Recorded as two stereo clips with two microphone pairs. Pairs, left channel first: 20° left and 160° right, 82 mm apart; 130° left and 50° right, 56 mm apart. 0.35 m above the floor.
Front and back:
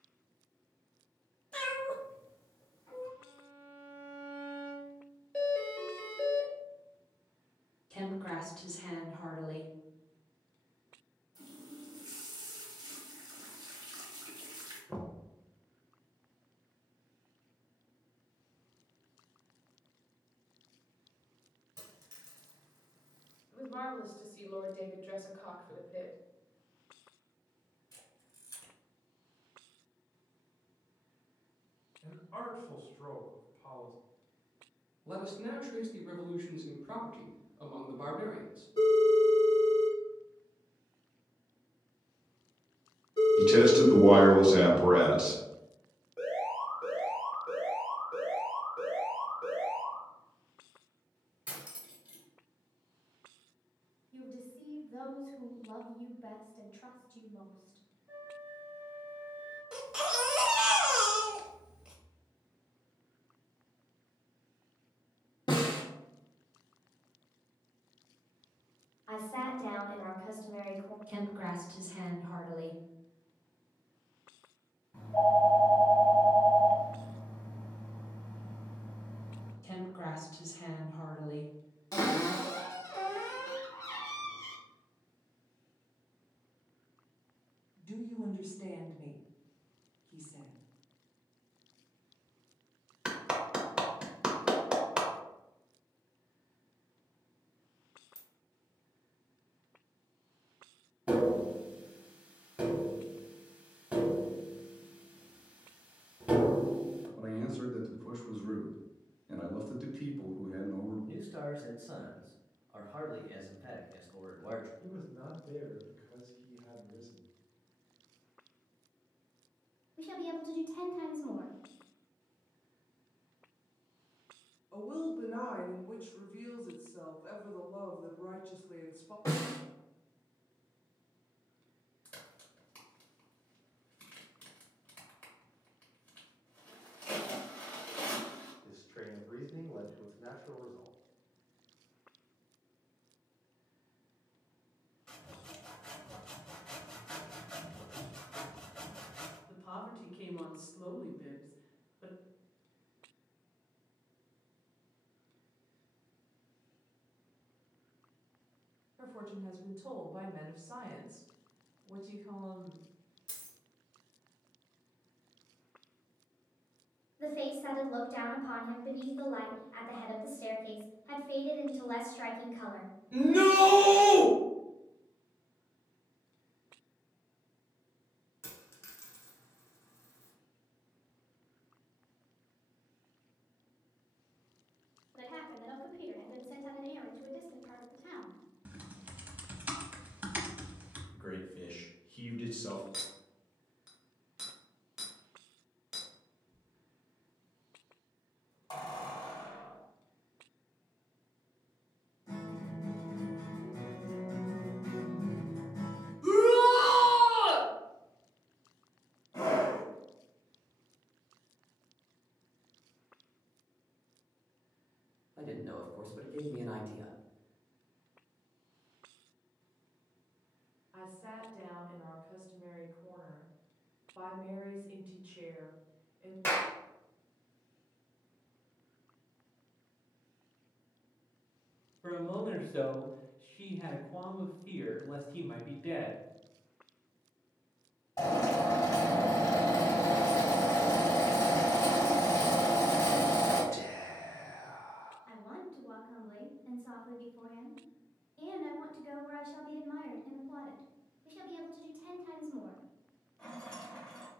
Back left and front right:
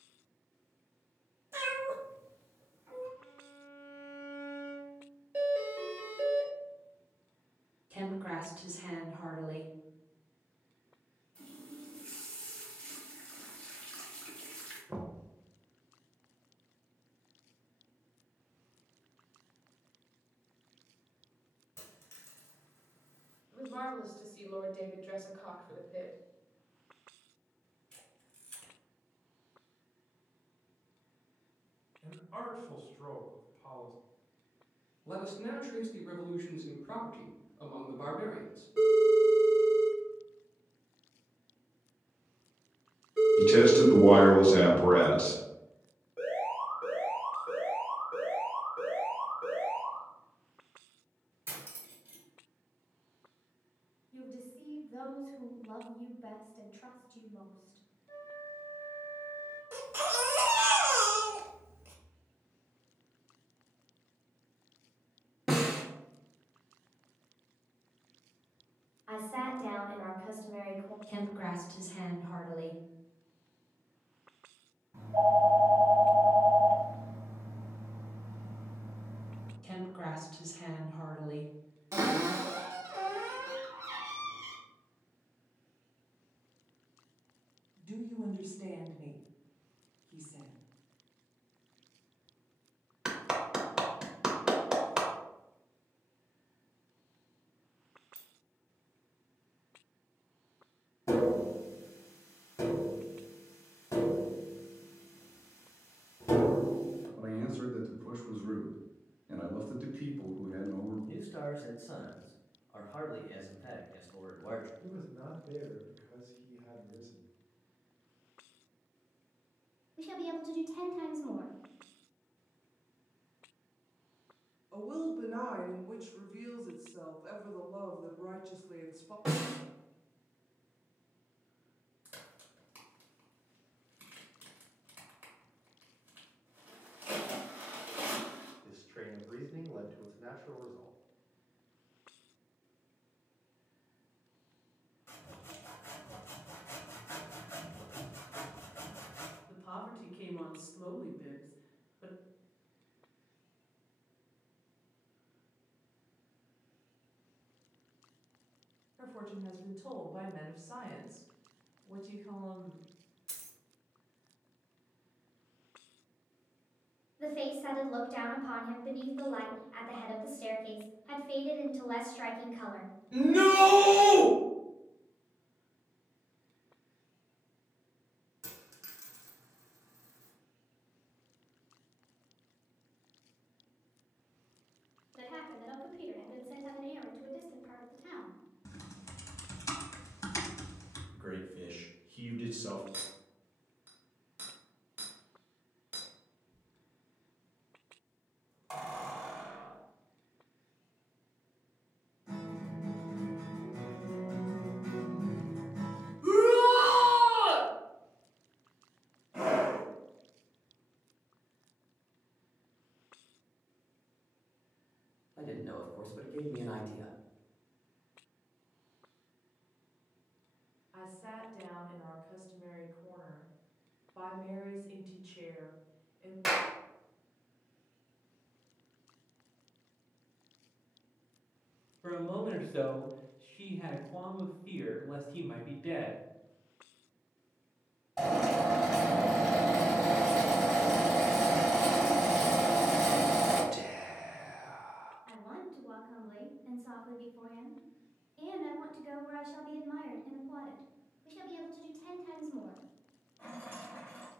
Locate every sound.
1.5 s a cat meowing: 55° right, 0.8 m; by 3.1 s 10° right, 1.3 m
3.2 s a violin: 145° left, 0.8 m
5.3 s a doorbell: 45° right, 1.4 m
7.9 s a woman speaking: 50° right, 1.4 m
11.3 s a running tap: 165° right, 0.9 m
14.9 s knocking: 40° right, 0.6 m
21.8 s a dropped coin: 165° left, 1.1 m
23.5 s a woman speaking: 70° left, 1.0 m
27.9 s a camera shutter: 60° left, 1.5 m
32.0 s a man speaking: 50° left, 1.1 m
35.0 s a man speaking: 145° left, 1.5 m
38.8 s a phone ringing: 25° left, 1.3 m
43.4 s a man speaking: 140° left, 1.1 m
46.2 s an alarm: 120° left, 1.7 m
51.5 s cutlery clinking: 90° right, 1.2 m
54.1 s a woman speaking: 75° left, 1.4 m
58.1 s a flute: 135° left, 0.7 m
59.7 s a baby crying: 85° right, 0.7 m
65.5 s a snare drum: 40° left, 1.0 m
69.1 s a woman speaking: 5° right, 1.6 m
71.1 s a woman speaking: 165° left, 0.9 m
74.9 s a phone ringing: 50° right, 1.2 m
79.6 s a woman speaking: 55° left, 1.2 m
81.9 s a cupboard door: 25° right, 0.9 m
87.8 s a woman speaking: 25° right, 1.6 m
93.0 s a clap: 105° right, 0.6 m
98.2 s a ringtone: 45° left, 1.0 m
101.1 s tapping: 130° left, 0.7 m
107.2 s a man speaking: 85° right, 1.0 m
111.0 s a man speaking: 145° left, 1.2 m
114.8 s a man speaking: 50° right, 0.9 m
120.0 s a woman speaking: 5° left, 0.9 m
124.7 s a woman speaking: 20° left, 1.0 m
129.2 s a snare drum: 30° left, 1.7 m
132.1 s a crack: 40° right, 1.6 m
138.6 s a man speaking: 25° left, 1.5 m
145.1 s sawing: 100° left, 0.6 m
149.5 s a woman speaking: 90° left, 1.0 m
159.0 s a woman speaking: 130° right, 1.1 m
163.3 s a dropped coin: 50° left, 0.9 m
167.2 s a woman speaking: 60° left, 1.5 m
173.1 s a shout: 100° right, 1.8 m
178.4 s a dropped coin: 35° right, 0.9 m
185.1 s a woman speaking: 55° left, 1.7 m
188.7 s typing on a keyboard: 135° left, 0.5 m
191.1 s a man speaking: 40° right, 0.9 m
192.9 s a clink: 85° right, 0.8 m
196.5 s a squeak: 35° left, 1.4 m
202.3 s a guitar: 20° left, 1.7 m
206.2 s a shout: 70° right, 1.2 m
209.3 s a scream: 20° left, 1.7 m
215.4 s a man speaking: 155° left, 1.1 m
220.9 s a woman speaking: 120° right, 1.3 m
226.4 s a clap: 35° left, 0.8 m
232.0 s a man speaking: 75° left, 1.0 m
238.2 s a drill: 35° left, 1.9 m
243.7 s whispering: 30° left, 1.5 m
245.3 s a woman speaking: 40° left, 1.4 m
251.2 s a woman speaking: 175° left, 0.8 m
253.4 s a rattle: 90° left, 1.3 m